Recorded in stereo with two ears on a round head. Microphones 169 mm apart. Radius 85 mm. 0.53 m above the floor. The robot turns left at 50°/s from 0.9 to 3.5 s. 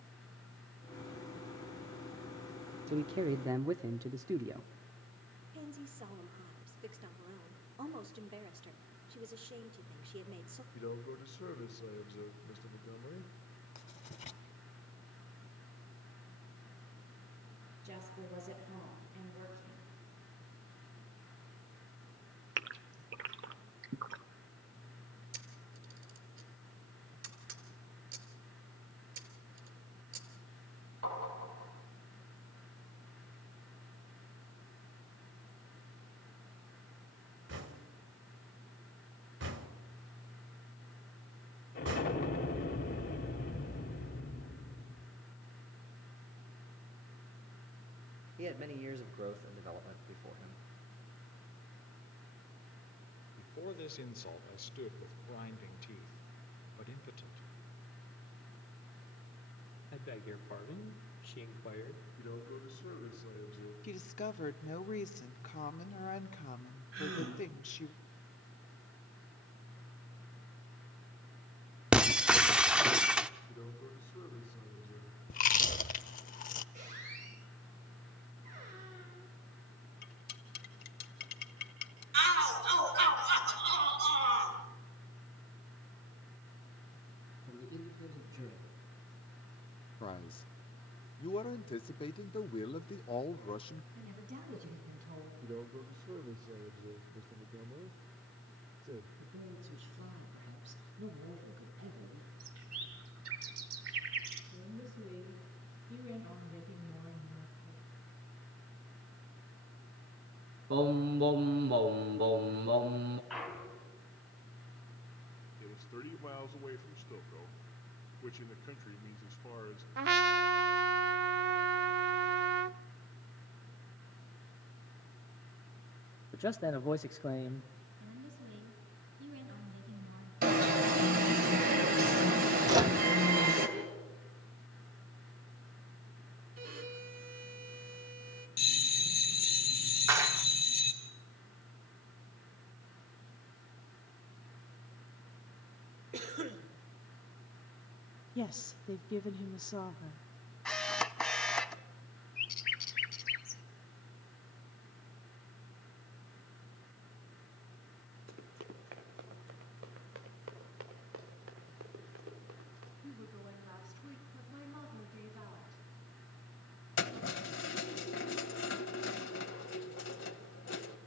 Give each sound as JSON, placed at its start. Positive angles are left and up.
{"t": 2.9, "sound": "a man speaking", "azimuth_deg": -120, "distance_m": 0.8}
{"t": 5.5, "sound": "a woman speaking", "side_deg": -30, "distance_m": 1.7}
{"t": 10.7, "sound": "a man speaking", "side_deg": 60, "distance_m": 1.7}
{"t": 13.8, "sound": "writing", "side_deg": 40, "distance_m": 1.7}
{"t": 17.8, "sound": "a woman speaking", "side_deg": -40, "distance_m": 9.0}
{"t": 22.6, "sound": "a gasp", "side_deg": -65, "distance_m": 0.9}
{"t": 25.3, "sound": "a camera shutter", "side_deg": -70, "distance_m": 3.5}
{"t": 31.0, "sound": "tapping", "side_deg": -80, "distance_m": 8.0}
{"t": 37.5, "sound": "knocking", "side_deg": -70, "distance_m": 2.5}
{"t": 41.8, "sound": "an explosion", "side_deg": 55, "distance_m": 2.5}
{"t": 48.4, "sound": "a man speaking", "side_deg": -40, "distance_m": 1.5}
{"t": 53.4, "sound": "a man speaking", "side_deg": 50, "distance_m": 1.6}
{"t": 59.9, "sound": "a man speaking", "side_deg": 50, "distance_m": 1.8}
{"t": 62.2, "sound": "a man speaking", "side_deg": 60, "distance_m": 2.5}
{"t": 63.8, "sound": "a woman speaking", "side_deg": 40, "distance_m": 1.2}
{"t": 66.9, "sound": "a gasp", "side_deg": -85, "distance_m": 7.0}
{"t": 71.9, "sound": "breaking glass", "side_deg": -5, "distance_m": 0.6}
{"t": 73.5, "sound": "a man speaking", "side_deg": 10, "distance_m": 5.0}
{"t": 75.3, "sound": "chewing", "side_deg": 45, "distance_m": 0.8}
{"t": 76.7, "sound": "a squeak", "side_deg": -40, "distance_m": 7.0}
{"t": 80.0, "sound": "cutlery clinking", "side_deg": 55, "distance_m": 2.0}
{"t": 82.1, "sound": "a shout", "side_deg": -60, "distance_m": 5.5}
{"t": 87.5, "sound": "a man speaking", "side_deg": -20, "distance_m": 4.5}
{"t": 90.0, "sound": "a man speaking", "side_deg": 30, "distance_m": 0.7}
{"t": 94.0, "sound": "a woman speaking", "side_deg": -45, "distance_m": 6.0}
{"t": 95.4, "sound": "a man speaking", "side_deg": -25, "distance_m": 1.4}
{"t": 99.2, "sound": "a man speaking", "side_deg": -75, "distance_m": 5.5}
{"t": 102.4, "sound": "a bird", "side_deg": -80, "distance_m": 5.5}
{"t": 104.5, "sound": "a woman speaking", "side_deg": -20, "distance_m": 9.0}
{"t": 110.7, "sound": "singing", "side_deg": -60, "distance_m": 1.7}
{"t": 113.3, "sound": "a clunk", "side_deg": 0, "distance_m": 3.5}
{"t": 115.6, "sound": "a man speaking", "side_deg": 20, "distance_m": 1.5}
{"t": 120.0, "sound": "a trumpet", "side_deg": -55, "distance_m": 0.7}
{"t": 126.3, "sound": "a man speaking", "side_deg": 15, "distance_m": 0.6}
{"t": 128.0, "sound": "a woman speaking", "side_deg": -75, "distance_m": 4.5}
{"t": 130.4, "sound": "an alarm", "side_deg": -50, "distance_m": 2.5}
{"t": 132.7, "sound": "a microwave", "side_deg": -20, "distance_m": 0.8}
{"t": 136.6, "sound": "a violin", "side_deg": -50, "distance_m": 1.6}
{"t": 138.6, "sound": "a bell", "side_deg": 55, "distance_m": 2.5}
{"t": 140.1, "sound": "a clap", "side_deg": -15, "distance_m": 0.6}
{"t": 146.1, "sound": "a cough", "side_deg": -35, "distance_m": 1.5}
{"t": 148.3, "sound": "a woman speaking", "side_deg": 20, "distance_m": 0.6}
{"t": 150.7, "sound": "a camera shutter", "side_deg": 5, "distance_m": 0.8}
{"t": 152.4, "sound": "a bird", "side_deg": 50, "distance_m": 1.0}
{"t": 158.3, "sound": "running footsteps", "side_deg": -55, "distance_m": 3.0}
{"t": 163.0, "sound": "a woman speaking", "side_deg": -20, "distance_m": 7.5}
{"t": 167.0, "sound": "keys jangling", "side_deg": 75, "distance_m": 1.7}